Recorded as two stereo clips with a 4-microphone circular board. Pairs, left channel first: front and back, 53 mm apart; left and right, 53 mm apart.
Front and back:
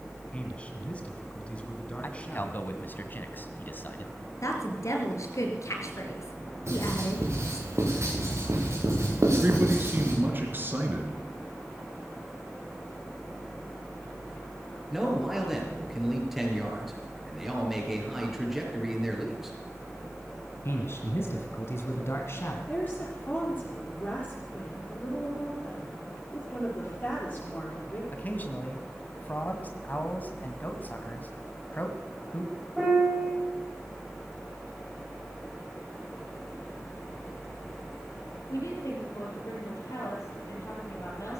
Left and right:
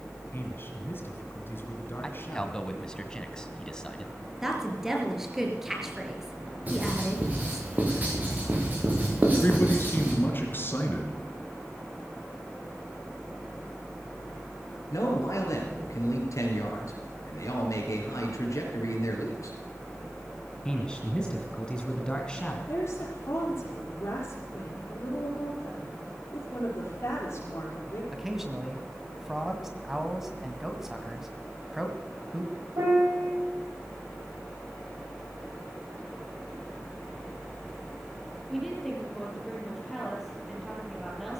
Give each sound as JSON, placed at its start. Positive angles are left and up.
{"t": 0.3, "sound": "a man speaking", "azimuth_deg": 60, "distance_m": 2.0}
{"t": 2.0, "sound": "a man speaking", "azimuth_deg": 20, "distance_m": 1.8}
{"t": 4.4, "sound": "a woman speaking", "azimuth_deg": -10, "distance_m": 3.5}
{"t": 6.7, "sound": "writing", "azimuth_deg": -150, "distance_m": 5.5}
{"t": 9.3, "sound": "a man speaking", "azimuth_deg": 135, "distance_m": 3.5}
{"t": 14.9, "sound": "a man speaking", "azimuth_deg": 95, "distance_m": 5.0}
{"t": 20.6, "sound": "a man speaking", "azimuth_deg": 20, "distance_m": 2.0}
{"t": 22.7, "sound": "a woman speaking", "azimuth_deg": 55, "distance_m": 6.0}
{"t": 28.1, "sound": "a man speaking", "azimuth_deg": -15, "distance_m": 1.7}
{"t": 32.8, "sound": "a piano", "azimuth_deg": -95, "distance_m": 8.0}
{"t": 38.5, "sound": "a woman speaking", "azimuth_deg": 0, "distance_m": 6.5}